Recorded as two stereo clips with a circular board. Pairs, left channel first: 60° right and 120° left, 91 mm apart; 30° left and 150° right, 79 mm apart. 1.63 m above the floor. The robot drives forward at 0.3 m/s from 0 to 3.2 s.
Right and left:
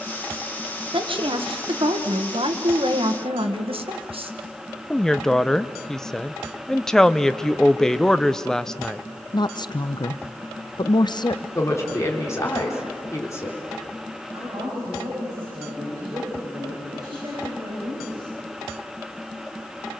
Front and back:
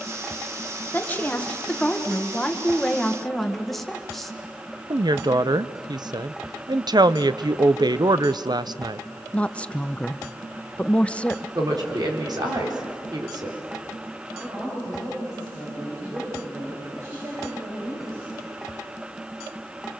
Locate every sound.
0.9 s a woman speaking: 95° left, 1.7 m; by 4.4 s 115° left, 1.9 m
4.9 s a woman speaking: 145° right, 0.7 m
9.3 s a woman speaking: 40° right, 0.8 m
11.6 s a woman speaking: 120° right, 4 m
14.3 s a woman speaking: 165° left, 9.5 m